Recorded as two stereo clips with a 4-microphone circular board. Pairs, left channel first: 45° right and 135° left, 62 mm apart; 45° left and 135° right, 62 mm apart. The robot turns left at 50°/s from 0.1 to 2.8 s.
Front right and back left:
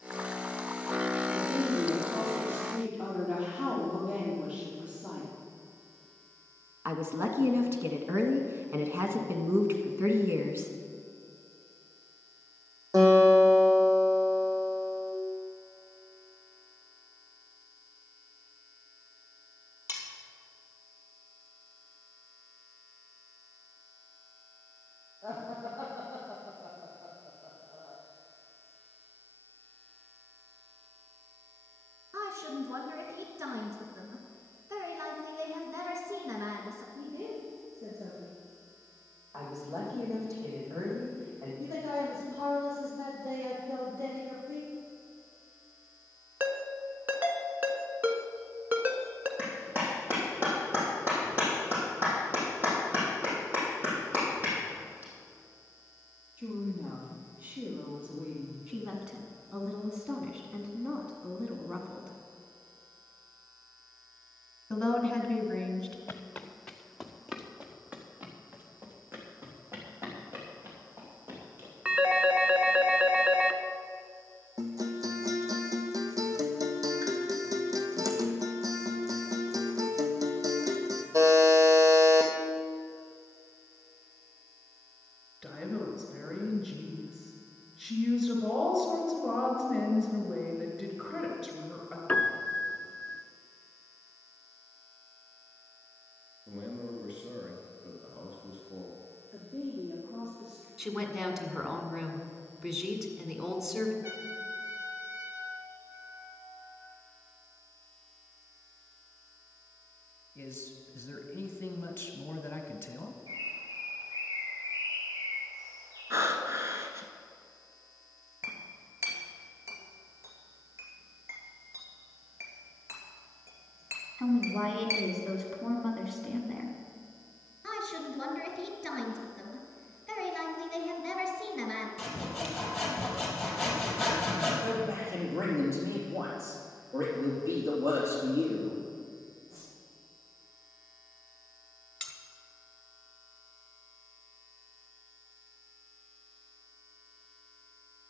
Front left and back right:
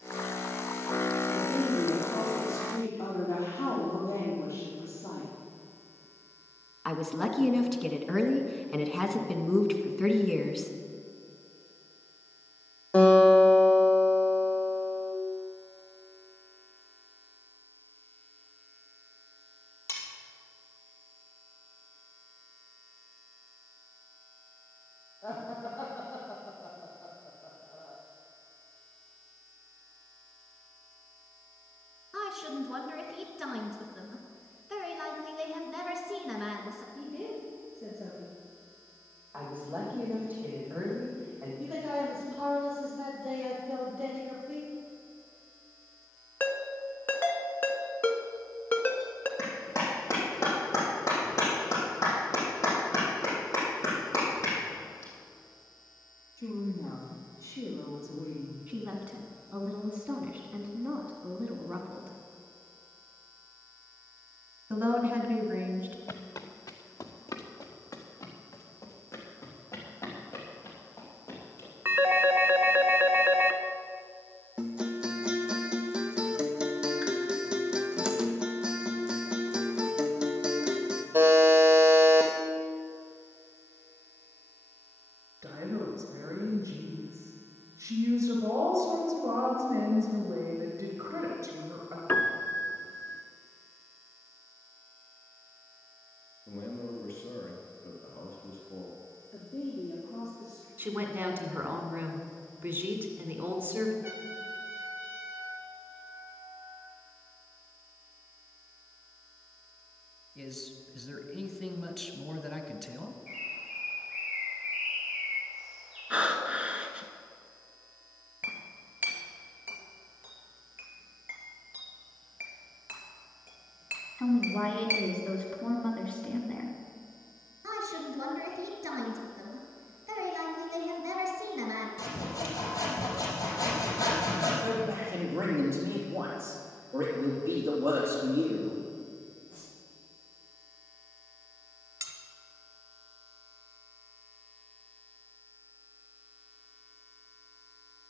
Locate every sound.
1.3 s a woman speaking: 140° left, 5 m; by 5.3 s 65° left, 5 m
6.8 s a woman speaking: 130° left, 1.4 m
12.9 s a guitar: 115° left, 3 m
19.9 s cutlery clinking: 85° left, 2.5 m
25.2 s laughter: 100° left, 4.5 m
32.1 s a woman speaking: 140° left, 1.6 m
37.0 s a woman speaking: 130° left, 3.5 m
39.3 s a woman speaking: 165° left, 6 m
41.6 s a man speaking: 145° left, 5.5 m
46.4 s a ringtone: 90° left, 1.4 m
49.4 s a clap: 80° left, 5 m
56.4 s a woman speaking: 70° left, 3.5 m
58.7 s a woman speaking: 165° right, 1.3 m
64.7 s a woman speaking: 115° right, 1.9 m
66.1 s footsteps: 10° left, 1.2 m; by 71.7 s 85° left, 6.5 m
71.8 s a phone ringing: 160° right, 1.0 m
74.6 s a guitar: 150° left, 1.2 m
81.1 s a buzzer: 175° left, 2 m
85.4 s a woman speaking: 135° right, 2.5 m
92.1 s a piano: 10° left, 0.7 m
96.5 s a man speaking: 70° left, 1.8 m
99.3 s a woman speaking: 60° left, 2.5 m
100.8 s a woman speaking: 140° right, 1.8 m
104.0 s a trumpet: straight behind, 3 m
110.3 s a man speaking: 30° right, 1.3 m
113.3 s a bird: 140° left, 6 m
116.1 s breathing: 160° left, 1.3 m
118.4 s a clink: 170° left, 2.5 m
124.2 s a woman speaking: 50° left, 1.4 m
127.6 s a woman speaking: 130° right, 2.5 m
132.0 s sawing: 45° left, 4.5 m
134.6 s a man speaking: straight behind, 4 m
139.5 s a whoosh: 110° left, 5 m
142.0 s cutlery clinking: 125° right, 1.6 m